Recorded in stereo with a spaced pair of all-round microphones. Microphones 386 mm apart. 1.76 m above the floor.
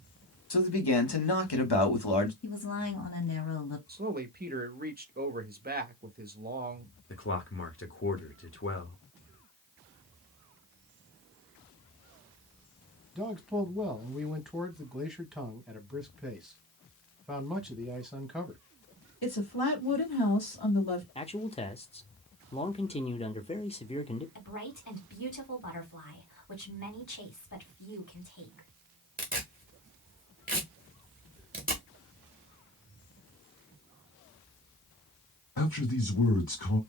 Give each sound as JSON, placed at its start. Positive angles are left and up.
{"t": 0.5, "sound": "a man speaking", "side_deg": 80, "distance_m": 0.9}
{"t": 2.4, "sound": "a woman speaking", "side_deg": 45, "distance_m": 1.0}
{"t": 3.9, "sound": "a man speaking", "side_deg": -25, "distance_m": 0.6}
{"t": 7.1, "sound": "a man speaking", "side_deg": 30, "distance_m": 0.8}
{"t": 13.2, "sound": "a man speaking", "side_deg": 0, "distance_m": 1.2}
{"t": 19.2, "sound": "a woman speaking", "side_deg": 70, "distance_m": 1.4}
{"t": 21.1, "sound": "a man speaking", "side_deg": 15, "distance_m": 0.6}
{"t": 24.4, "sound": "a woman speaking", "side_deg": 50, "distance_m": 1.6}
{"t": 29.2, "sound": "tearing paper", "side_deg": -20, "distance_m": 1.0}
{"t": 35.6, "sound": "a man speaking", "side_deg": 60, "distance_m": 1.6}